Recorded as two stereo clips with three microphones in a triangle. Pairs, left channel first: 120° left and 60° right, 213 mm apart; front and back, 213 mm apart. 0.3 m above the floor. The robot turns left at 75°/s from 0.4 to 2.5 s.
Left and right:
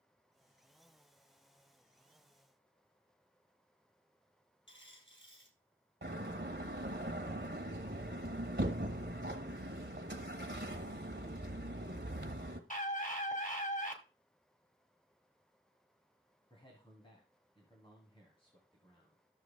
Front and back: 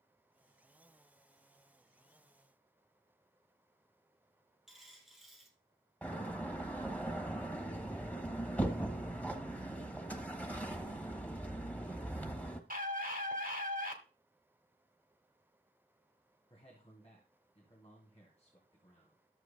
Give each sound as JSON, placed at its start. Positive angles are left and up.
{"t": 4.7, "sound": "a dropped coin", "azimuth_deg": 90, "distance_m": 3.0}
{"t": 6.0, "sound": "a door slam", "azimuth_deg": -85, "distance_m": 1.3}
{"t": 12.7, "sound": "a scream", "azimuth_deg": 155, "distance_m": 2.0}
{"t": 16.5, "sound": "a man speaking", "azimuth_deg": 55, "distance_m": 2.0}